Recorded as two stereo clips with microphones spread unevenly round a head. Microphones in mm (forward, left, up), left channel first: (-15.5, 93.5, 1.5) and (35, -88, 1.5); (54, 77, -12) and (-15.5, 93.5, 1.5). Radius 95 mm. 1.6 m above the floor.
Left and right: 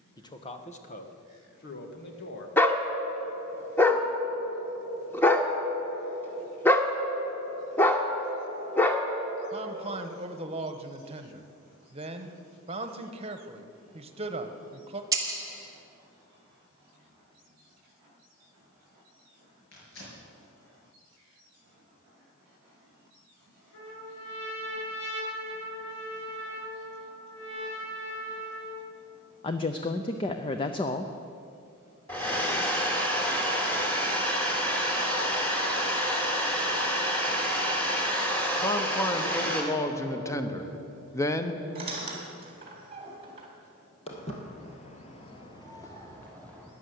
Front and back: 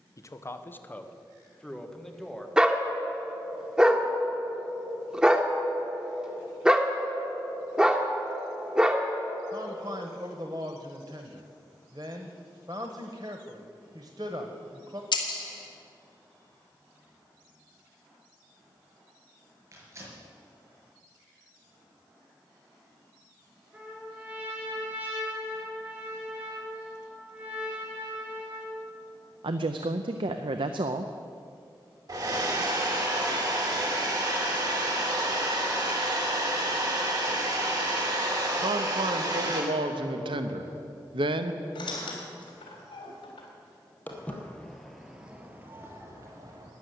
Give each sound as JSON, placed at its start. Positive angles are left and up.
{"t": 0.2, "sound": "a man speaking", "azimuth_deg": 35, "distance_m": 1.0}
{"t": 2.6, "sound": "a dog barking", "azimuth_deg": 170, "distance_m": 1.2}
{"t": 9.5, "sound": "a man speaking", "azimuth_deg": -135, "distance_m": 1.1}
{"t": 15.1, "sound": "breaking glass", "azimuth_deg": 0, "distance_m": 2.5}
{"t": 19.7, "sound": "tearing paper", "azimuth_deg": 125, "distance_m": 5.5}
{"t": 23.7, "sound": "a trumpet", "azimuth_deg": 95, "distance_m": 5.0}
{"t": 29.4, "sound": "a woman speaking", "azimuth_deg": 170, "distance_m": 0.5}
{"t": 32.1, "sound": "a hair dryer", "azimuth_deg": -175, "distance_m": 2.0}
{"t": 38.6, "sound": "a man speaking", "azimuth_deg": 180, "distance_m": 0.8}
{"t": 41.8, "sound": "a squeak", "azimuth_deg": -15, "distance_m": 3.5}
{"t": 44.1, "sound": "footsteps", "azimuth_deg": 55, "distance_m": 2.5}